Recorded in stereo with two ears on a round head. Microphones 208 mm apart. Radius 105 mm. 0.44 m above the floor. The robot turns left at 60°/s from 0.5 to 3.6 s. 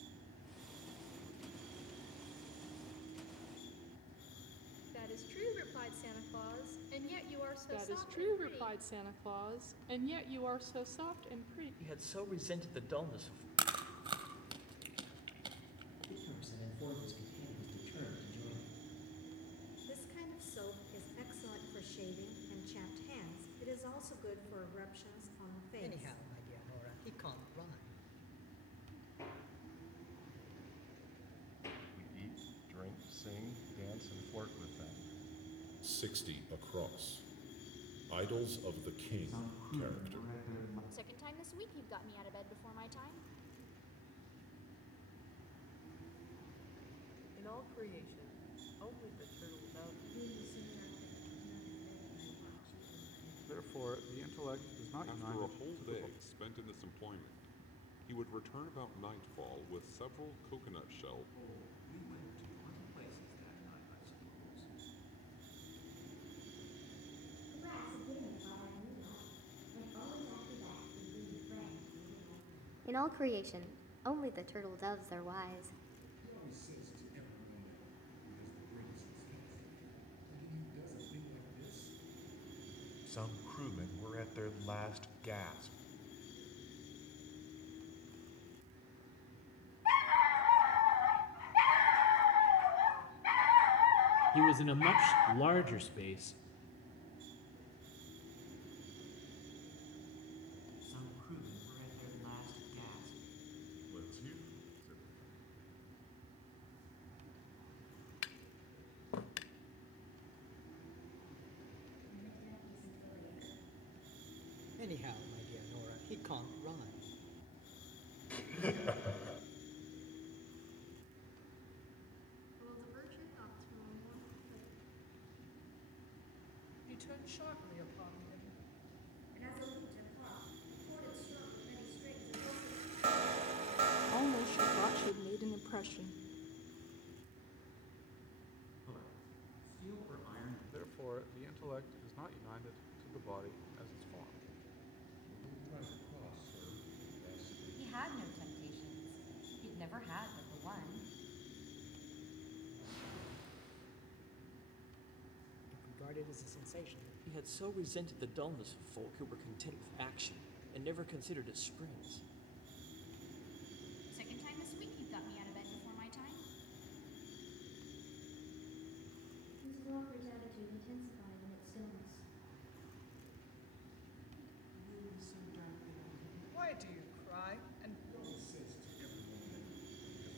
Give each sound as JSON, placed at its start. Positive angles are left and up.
{"t": 4.9, "sound": "a woman speaking", "side_deg": 45, "distance_m": 1.9}
{"t": 7.7, "sound": "a woman speaking", "side_deg": -25, "distance_m": 0.9}
{"t": 11.8, "sound": "a man speaking", "side_deg": -5, "distance_m": 1.7}
{"t": 13.6, "sound": "chewing", "side_deg": -20, "distance_m": 1.4}
{"t": 16.1, "sound": "a man speaking", "side_deg": 25, "distance_m": 7.5}
{"t": 19.9, "sound": "a woman speaking", "side_deg": 45, "distance_m": 1.7}
{"t": 25.8, "sound": "a man speaking", "side_deg": 45, "distance_m": 1.7}
{"t": 29.2, "sound": "hammering", "side_deg": 15, "distance_m": 6.5}
{"t": 32.0, "sound": "a man speaking", "side_deg": -5, "distance_m": 1.8}
{"t": 35.8, "sound": "a man speaking", "side_deg": -30, "distance_m": 1.5}
{"t": 39.2, "sound": "a man speaking", "side_deg": 20, "distance_m": 4.5}
{"t": 40.9, "sound": "a woman speaking", "side_deg": 20, "distance_m": 1.2}
{"t": 47.3, "sound": "a woman speaking", "side_deg": 10, "distance_m": 1.9}
{"t": 50.0, "sound": "a woman speaking", "side_deg": 45, "distance_m": 6.0}
{"t": 53.5, "sound": "a man speaking", "side_deg": 10, "distance_m": 0.9}
{"t": 55.1, "sound": "a man speaking", "side_deg": 30, "distance_m": 0.9}
{"t": 61.4, "sound": "a man speaking", "side_deg": 30, "distance_m": 5.5}
{"t": 67.5, "sound": "a woman speaking", "side_deg": -20, "distance_m": 6.0}
{"t": 72.8, "sound": "a woman speaking", "side_deg": -15, "distance_m": 0.9}
{"t": 76.2, "sound": "a man speaking", "side_deg": -50, "distance_m": 8.5}
{"t": 83.1, "sound": "a man speaking", "side_deg": 5, "distance_m": 2.0}
{"t": 89.8, "sound": "a dog barking", "side_deg": 85, "distance_m": 1.1}
{"t": 94.3, "sound": "a man speaking", "side_deg": 30, "distance_m": 1.0}
{"t": 100.8, "sound": "a man speaking", "side_deg": -75, "distance_m": 5.0}
{"t": 103.9, "sound": "a man speaking", "side_deg": 5, "distance_m": 4.5}
{"t": 108.2, "sound": "tapping", "side_deg": 60, "distance_m": 0.6}
{"t": 112.1, "sound": "a woman speaking", "side_deg": 45, "distance_m": 5.5}
{"t": 114.8, "sound": "a man speaking", "side_deg": -35, "distance_m": 1.2}
{"t": 118.3, "sound": "laughter", "side_deg": 5, "distance_m": 1.7}
{"t": 122.6, "sound": "a woman speaking", "side_deg": -70, "distance_m": 4.5}
{"t": 126.9, "sound": "a woman speaking", "side_deg": 45, "distance_m": 2.0}
{"t": 129.3, "sound": "a woman speaking", "side_deg": -55, "distance_m": 8.0}
{"t": 132.3, "sound": "a chime", "side_deg": -30, "distance_m": 0.7}
{"t": 134.1, "sound": "a woman speaking", "side_deg": 25, "distance_m": 0.8}
{"t": 138.9, "sound": "a man speaking", "side_deg": 10, "distance_m": 5.0}
{"t": 140.7, "sound": "a man speaking", "side_deg": 5, "distance_m": 1.0}
{"t": 145.3, "sound": "a man speaking", "side_deg": -20, "distance_m": 8.0}
{"t": 147.8, "sound": "a woman speaking", "side_deg": -5, "distance_m": 3.5}
{"t": 152.6, "sound": "a whoosh", "side_deg": -20, "distance_m": 8.0}
{"t": 155.7, "sound": "a man speaking", "side_deg": 30, "distance_m": 1.1}
{"t": 157.3, "sound": "a man speaking", "side_deg": -25, "distance_m": 0.8}
{"t": 164.1, "sound": "a woman speaking", "side_deg": 45, "distance_m": 3.0}
{"t": 169.6, "sound": "a woman speaking", "side_deg": 5, "distance_m": 9.0}
{"t": 174.7, "sound": "a woman speaking", "side_deg": -40, "distance_m": 3.0}
{"t": 176.5, "sound": "a woman speaking", "side_deg": 50, "distance_m": 1.8}
{"t": 178.1, "sound": "a man speaking", "side_deg": -55, "distance_m": 8.0}